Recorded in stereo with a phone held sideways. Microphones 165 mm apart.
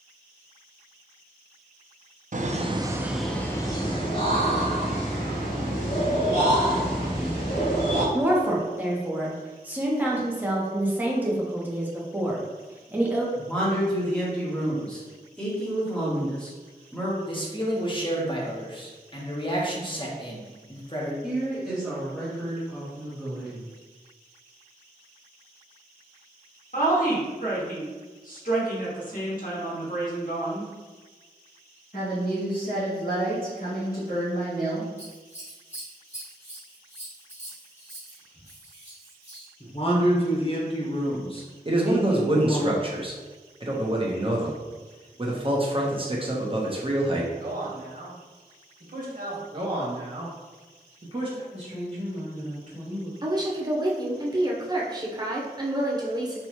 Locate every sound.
2.3 s laughter: 50° right (ahead or behind), 0.5 m; by 8.0 s 55° left (ahead or behind), 2.5 m
8.1 s a woman speaking: 10° right (ahead or behind), 0.7 m
13.3 s a man speaking: 5° left (ahead or behind), 1.1 m
17.3 s a man speaking: 30° left (ahead or behind), 0.9 m
21.2 s a woman speaking: centre (ahead or behind), 1.0 m
26.7 s a woman speaking: 60° left (ahead or behind), 1.4 m
31.9 s a woman speaking: 60° left (ahead or behind), 1.8 m
35.0 s scissors: 45° left (ahead or behind), 1.5 m
39.6 s a man speaking: 35° left (ahead or behind), 0.8 m
41.6 s a man speaking: 35° right (ahead or behind), 0.8 m
47.4 s a man speaking: 60° right (ahead or behind), 1.1 m
49.5 s a man speaking: 35° right (ahead or behind), 0.8 m
51.5 s a woman speaking: 45° right (ahead or behind), 1.3 m
53.2 s a woman speaking: 25° right (ahead or behind), 0.6 m